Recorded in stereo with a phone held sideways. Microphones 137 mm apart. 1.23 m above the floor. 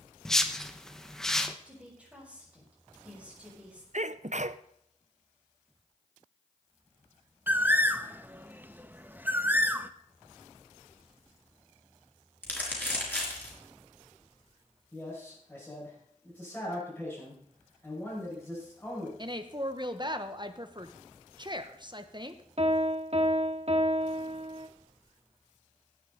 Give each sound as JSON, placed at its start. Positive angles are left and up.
{"t": 0.2, "sound": "a whoosh", "side_deg": 5, "distance_m": 0.8}
{"t": 1.6, "sound": "a woman speaking", "side_deg": -10, "distance_m": 6.0}
{"t": 3.9, "sound": "a sneeze", "side_deg": -60, "distance_m": 0.6}
{"t": 7.5, "sound": "a bird", "side_deg": -15, "distance_m": 0.6}
{"t": 12.4, "sound": "crumpling", "side_deg": 15, "distance_m": 4.5}
{"t": 14.9, "sound": "a man speaking", "side_deg": 15, "distance_m": 5.5}
{"t": 19.2, "sound": "a woman speaking", "side_deg": -35, "distance_m": 1.1}
{"t": 22.6, "sound": "a piano", "side_deg": -50, "distance_m": 1.1}